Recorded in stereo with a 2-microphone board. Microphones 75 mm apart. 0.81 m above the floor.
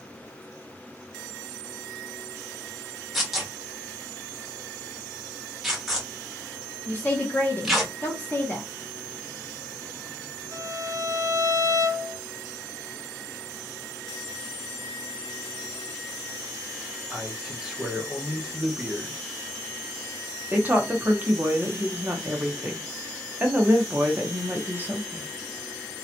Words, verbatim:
You say degrading. Don't say that. I can swear only to the beard. They taught the perky boy that he was not everything, and the limp boy that he might be something.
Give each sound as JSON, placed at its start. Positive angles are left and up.
{"t": 3.1, "sound": "tearing paper", "side_deg": -5, "distance_m": 1.4}
{"t": 6.9, "sound": "a woman speaking", "side_deg": 30, "distance_m": 1.1}
{"t": 10.5, "sound": "a violin", "side_deg": -55, "distance_m": 1.5}
{"t": 17.1, "sound": "a man speaking", "side_deg": -10, "distance_m": 1.0}
{"t": 20.5, "sound": "a woman speaking", "side_deg": -25, "distance_m": 1.1}